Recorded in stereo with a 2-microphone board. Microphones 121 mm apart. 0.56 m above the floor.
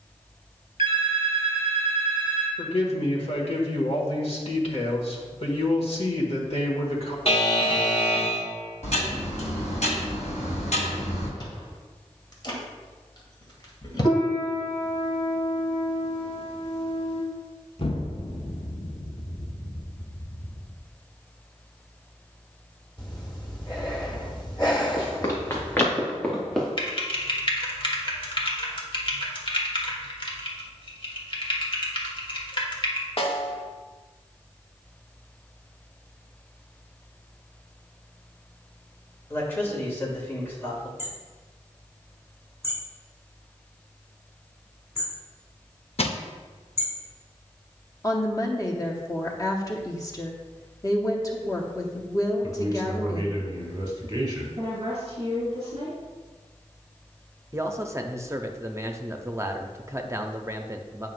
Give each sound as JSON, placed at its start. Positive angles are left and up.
{"t": 0.8, "sound": "a phone ringing", "side_deg": -45, "distance_m": 2.5}
{"t": 2.6, "sound": "a man speaking", "side_deg": 55, "distance_m": 1.6}
{"t": 7.2, "sound": "a buzzer", "side_deg": 55, "distance_m": 1.0}
{"t": 8.8, "sound": "ticking", "side_deg": 80, "distance_m": 1.8}
{"t": 11.4, "sound": "chewing", "side_deg": 40, "distance_m": 1.8}
{"t": 14.0, "sound": "a piano", "side_deg": 60, "distance_m": 2.5}
{"t": 17.8, "sound": "an explosion", "side_deg": 50, "distance_m": 0.9}
{"t": 23.0, "sound": "breathing", "side_deg": 40, "distance_m": 1.3}
{"t": 25.0, "sound": "running footsteps", "side_deg": 40, "distance_m": 2.0}
{"t": 26.8, "sound": "typing on a keyboard", "side_deg": 45, "distance_m": 1.3}
{"t": 33.2, "sound": "a snare drum", "side_deg": 55, "distance_m": 1.4}
{"t": 39.3, "sound": "a man speaking", "side_deg": 20, "distance_m": 2.0}
{"t": 41.0, "sound": "hammering", "side_deg": -20, "distance_m": 2.5}
{"t": 46.0, "sound": "crushing", "side_deg": 55, "distance_m": 0.6}
{"t": 48.0, "sound": "a woman speaking", "side_deg": 30, "distance_m": 0.9}
{"t": 52.4, "sound": "a man speaking", "side_deg": -30, "distance_m": 2.5}
{"t": 54.6, "sound": "a woman speaking", "side_deg": -40, "distance_m": 2.5}
{"t": 57.5, "sound": "a man speaking", "side_deg": -25, "distance_m": 0.6}